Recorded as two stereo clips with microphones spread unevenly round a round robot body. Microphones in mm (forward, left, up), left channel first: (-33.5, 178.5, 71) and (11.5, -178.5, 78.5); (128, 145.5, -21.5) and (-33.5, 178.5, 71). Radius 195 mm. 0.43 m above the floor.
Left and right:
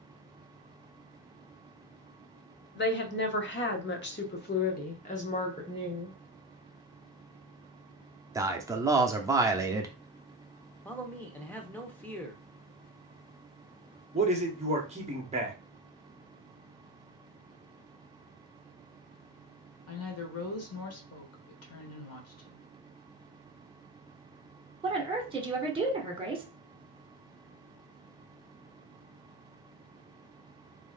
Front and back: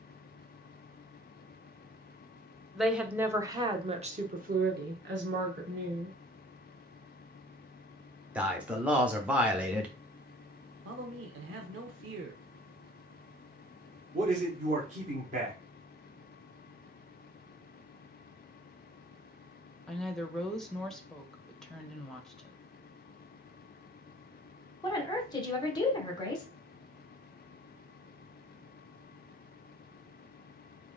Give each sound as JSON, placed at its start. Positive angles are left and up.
{"t": 2.8, "sound": "a woman speaking", "azimuth_deg": 50, "distance_m": 1.3}
{"t": 8.3, "sound": "a man speaking", "azimuth_deg": -10, "distance_m": 0.8}
{"t": 10.8, "sound": "a man speaking", "azimuth_deg": 180, "distance_m": 1.1}
{"t": 14.1, "sound": "a man speaking", "azimuth_deg": -120, "distance_m": 1.4}
{"t": 19.9, "sound": "a woman speaking", "azimuth_deg": 55, "distance_m": 1.4}
{"t": 24.8, "sound": "a woman speaking", "azimuth_deg": -10, "distance_m": 1.5}